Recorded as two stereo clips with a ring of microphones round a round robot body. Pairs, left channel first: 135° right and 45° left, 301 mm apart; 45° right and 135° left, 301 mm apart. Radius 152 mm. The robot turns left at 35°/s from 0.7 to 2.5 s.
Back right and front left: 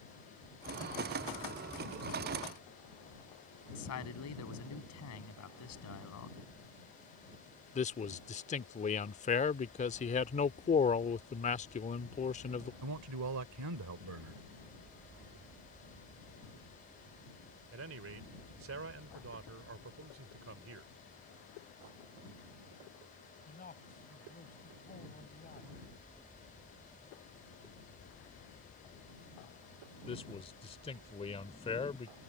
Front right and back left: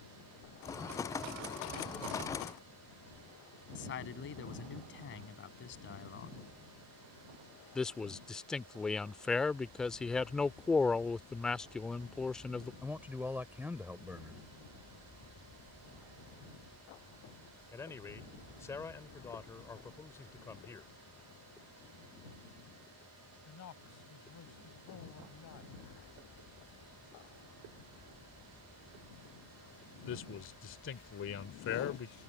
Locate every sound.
3.8 s a man speaking: 95° right
7.8 s a man speaking: 130° right
12.8 s a man speaking: 50° left
17.7 s a man speaking: 35° left
23.4 s a man speaking: 75° right
30.1 s a man speaking: 70° right